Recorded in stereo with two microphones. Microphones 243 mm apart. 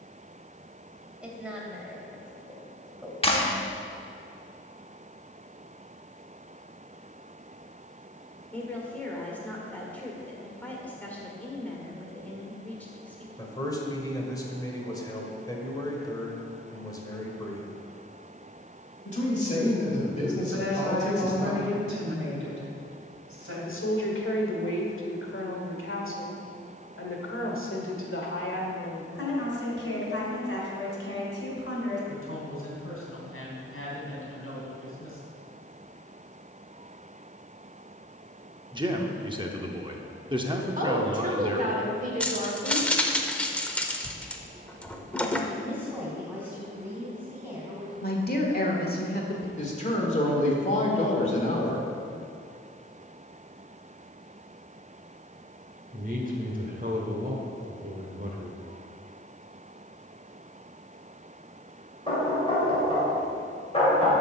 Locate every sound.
1.2 s a woman speaking: 5° right (ahead or behind), 2 m
3.2 s a clap: 25° left (ahead or behind), 1.0 m
8.5 s a woman speaking: 5° left (ahead or behind), 1.7 m
13.4 s a man speaking: 15° left (ahead or behind), 1.6 m
19.1 s a man speaking: 30° left (ahead or behind), 2.5 m
20.5 s a woman speaking: 60° right (ahead or behind), 3 m
23.6 s a woman speaking: 55° left (ahead or behind), 1.5 m
29.1 s a woman speaking: 55° left (ahead or behind), 3 m
32.1 s a man speaking: 60° left (ahead or behind), 3 m
38.7 s a man speaking: 20° right (ahead or behind), 0.7 m
40.8 s a woman speaking: 35° right (ahead or behind), 1.6 m
42.2 s keys jangling: 5° left (ahead or behind), 0.7 m
45.5 s a woman speaking: centre (ahead or behind), 3.5 m
48.0 s a woman speaking: 40° left (ahead or behind), 1.4 m
49.6 s a man speaking: 30° left (ahead or behind), 1.6 m
55.9 s a man speaking: 35° right (ahead or behind), 1.4 m
62.1 s knocking: 25° left (ahead or behind), 2 m